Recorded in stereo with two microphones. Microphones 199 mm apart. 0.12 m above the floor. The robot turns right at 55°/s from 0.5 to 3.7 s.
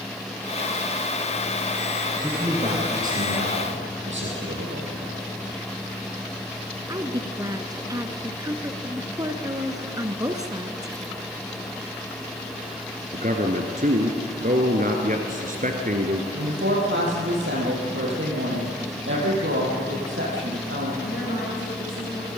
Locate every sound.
2.2 s a man speaking: straight behind, 4.5 m; by 5.3 s 100° right, 4.5 m
6.9 s a woman speaking: 20° right (ahead or behind), 1.2 m
13.1 s a man speaking: 45° right (ahead or behind), 1.6 m
16.3 s a woman speaking: 70° right (ahead or behind), 5 m
21.0 s a woman speaking: 70° left (ahead or behind), 7.5 m